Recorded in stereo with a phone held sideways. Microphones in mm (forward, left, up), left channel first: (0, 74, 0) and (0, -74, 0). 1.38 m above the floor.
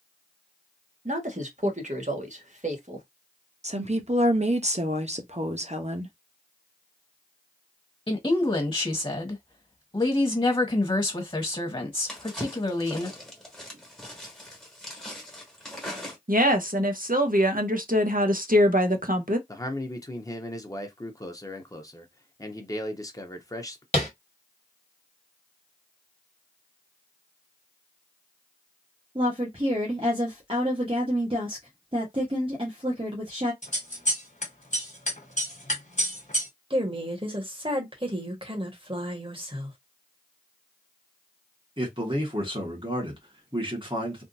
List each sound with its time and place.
1.1 s a man speaking: 55° right (ahead or behind), 1.2 m
3.6 s a woman speaking: 50° right (ahead or behind), 0.8 m
8.1 s a woman speaking: 35° left (ahead or behind), 1.4 m
12.1 s a drawer: 5° left (ahead or behind), 1.3 m
16.3 s a woman speaking: 70° right (ahead or behind), 0.8 m
19.5 s a man speaking: 25° left (ahead or behind), 0.8 m
23.9 s tapping: 45° left (ahead or behind), 1.4 m
29.1 s a woman speaking: 35° right (ahead or behind), 1.1 m
33.6 s scissors: 55° left (ahead or behind), 1.4 m
36.7 s a woman speaking: 35° right (ahead or behind), 1.4 m
41.8 s a man speaking: 35° right (ahead or behind), 1.8 m